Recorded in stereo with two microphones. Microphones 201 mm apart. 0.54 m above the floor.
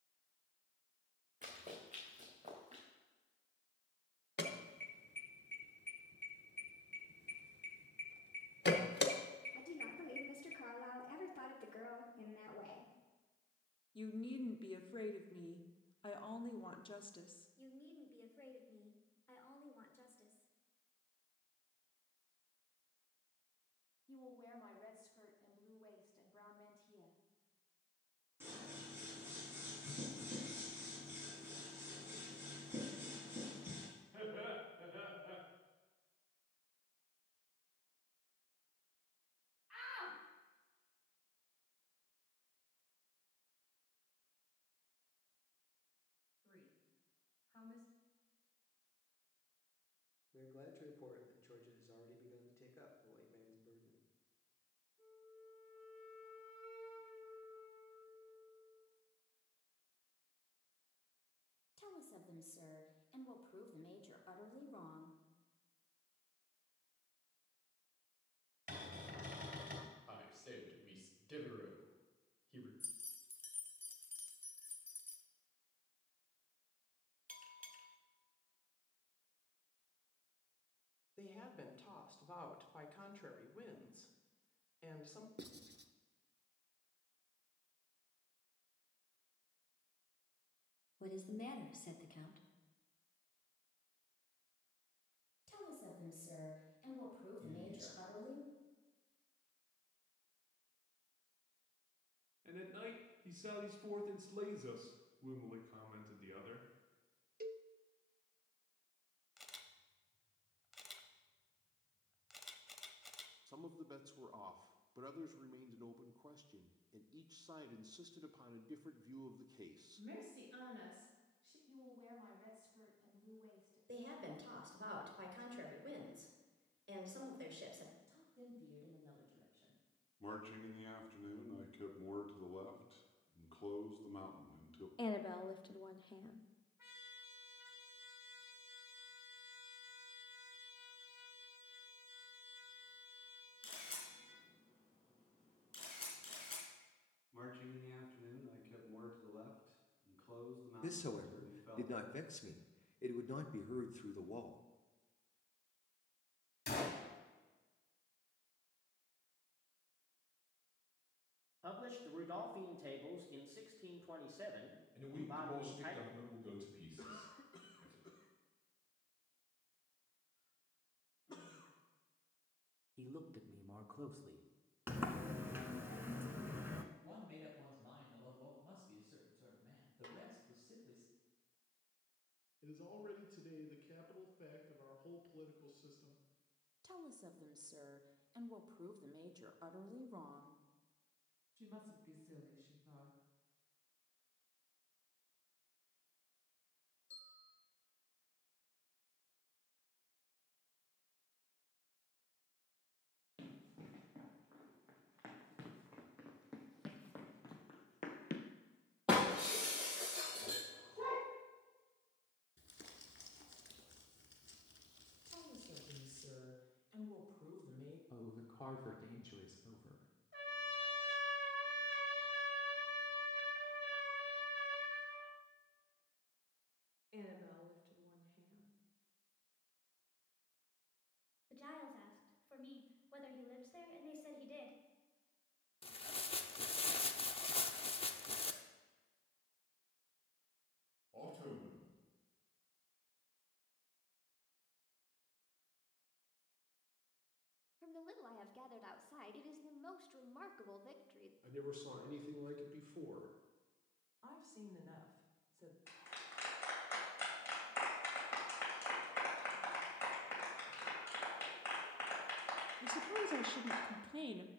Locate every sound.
1.4 s running footsteps: 40° right (ahead or behind), 2.5 m; by 2.8 s 30° right (ahead or behind), 3.5 m
4.4 s an alarm: 60° left (ahead or behind), 0.9 m
9.5 s a woman speaking: 45° left (ahead or behind), 1.1 m
13.9 s a woman speaking: 25° left (ahead or behind), 0.8 m
17.6 s a woman speaking: 10° left (ahead or behind), 1.6 m
24.1 s a woman speaking: 20° left (ahead or behind), 1.2 m
28.4 s scissors: 10° right (ahead or behind), 3.5 m
34.1 s laughter: 10° right (ahead or behind), 4.5 m
39.7 s a shout: centre (ahead or behind), 3.5 m
46.4 s a woman speaking: 20° left (ahead or behind), 3.5 m
50.3 s a man speaking: 15° left (ahead or behind), 1.8 m
55.0 s a flute: 5° right (ahead or behind), 3.5 m
61.8 s a woman speaking: 30° left (ahead or behind), 1.2 m
68.7 s a cupboard door: 45° right (ahead or behind), 3 m
70.1 s a man speaking: centre (ahead or behind), 3 m
72.8 s keys jangling: 10° left (ahead or behind), 0.7 m
77.3 s a bell: 40° right (ahead or behind), 0.6 m
81.2 s a woman speaking: 5° left (ahead or behind), 1.3 m
85.4 s writing: 60° right (ahead or behind), 0.6 m
91.0 s a woman speaking: 45° left (ahead or behind), 1.2 m
95.5 s a woman speaking: 35° left (ahead or behind), 3 m
97.4 s a man speaking: 20° right (ahead or behind), 4 m
102.5 s a man speaking: 40° right (ahead or behind), 1.1 m
107.4 s a cowbell: 50° right (ahead or behind), 0.5 m
109.4 s a camera shutter: centre (ahead or behind), 0.9 m
113.5 s a man speaking: 20° right (ahead or behind), 0.6 m
120.0 s a woman speaking: 65° right (ahead or behind), 1.9 m
121.7 s a woman speaking: 30° right (ahead or behind), 3.5 m
123.9 s a woman speaking: 65° right (ahead or behind), 2 m
128.0 s a woman speaking: 15° right (ahead or behind), 3 m
130.2 s a man speaking: 30° left (ahead or behind), 1.2 m
135.0 s a woman speaking: 25° left (ahead or behind), 0.6 m
136.8 s a trumpet: 15° right (ahead or behind), 1.7 m
143.6 s a camera shutter: 25° left (ahead or behind), 4.5 m
147.3 s a man speaking: 10° left (ahead or behind), 4 m
150.8 s a man speaking: 40° left (ahead or behind), 0.7 m
156.7 s a gunshot: 50° left (ahead or behind), 1.9 m
161.6 s a man speaking: 15° right (ahead or behind), 1.2 m
164.9 s a man speaking: 5° right (ahead or behind), 3 m
167.0 s a cough: 20° left (ahead or behind), 1.2 m
173.0 s a man speaking: 10° right (ahead or behind), 1.0 m
174.9 s a sliding door: 10° right (ahead or behind), 0.8 m
177.0 s a man speaking: 10° right (ahead or behind), 3 m
180.0 s a snare drum: 80° right, 1.5 m
182.6 s a man speaking: 45° left (ahead or behind), 1.2 m
186.8 s a woman speaking: 20° right (ahead or behind), 0.7 m
191.6 s a woman speaking: 15° right (ahead or behind), 3.5 m
197.1 s a bell: 60° left (ahead or behind), 1.5 m
203.4 s running footsteps: 20° right (ahead or behind), 4 m; by 208.5 s 60° left (ahead or behind), 0.9 m
209.1 s breaking glass: 5° right (ahead or behind), 3.5 m
212.6 s crumpling: 65° left (ahead or behind), 1.4 m
215.3 s a woman speaking: 25° right (ahead or behind), 2.5 m
218.1 s a woman speaking: 20° left (ahead or behind), 0.9 m
220.3 s a trumpet: 70° right (ahead or behind), 2.5 m
227.1 s a woman speaking: 55° right (ahead or behind), 1.9 m
231.5 s a woman speaking: 5° left (ahead or behind), 2 m
235.8 s tearing paper: 30° left (ahead or behind), 0.5 m
241.1 s a man speaking: 30° right (ahead or behind), 3 m
247.8 s a woman speaking: 5° left (ahead or behind), 0.9 m
251.4 s a man speaking: 45° right (ahead or behind), 1.6 m
254.2 s a woman speaking: 20° right (ahead or behind), 1.9 m
255.9 s a clap: 10° left (ahead or behind), 3 m
262.8 s a woman speaking: 25° right (ahead or behind), 0.7 m